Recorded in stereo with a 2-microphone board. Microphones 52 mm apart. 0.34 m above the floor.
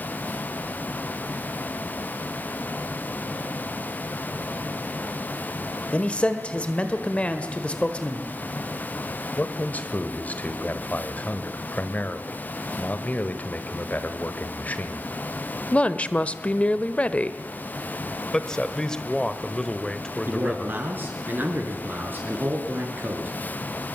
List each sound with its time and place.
5.9 s a man speaking: 20° left (ahead or behind), 1.6 m
9.3 s a man speaking: 30° left (ahead or behind), 1.7 m
15.7 s a woman speaking: 25° left (ahead or behind), 0.9 m
18.3 s a man speaking: 10° left (ahead or behind), 1.2 m
20.3 s a man speaking: 40° right (ahead or behind), 5.5 m